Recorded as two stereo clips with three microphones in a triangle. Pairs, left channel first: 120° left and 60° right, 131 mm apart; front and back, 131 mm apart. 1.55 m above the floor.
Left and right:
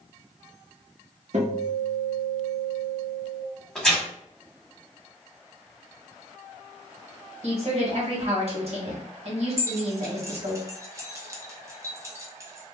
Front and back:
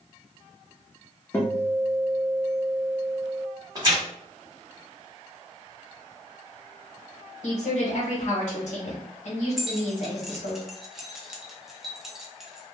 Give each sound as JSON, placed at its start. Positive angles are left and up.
{"t": 1.3, "sound": "a guitar", "azimuth_deg": -70, "distance_m": 0.8}
{"t": 3.8, "sound": "tearing paper", "azimuth_deg": -160, "distance_m": 1.3}
{"t": 7.4, "sound": "a woman speaking", "azimuth_deg": -25, "distance_m": 1.1}
{"t": 9.6, "sound": "keys jangling", "azimuth_deg": -95, "distance_m": 0.6}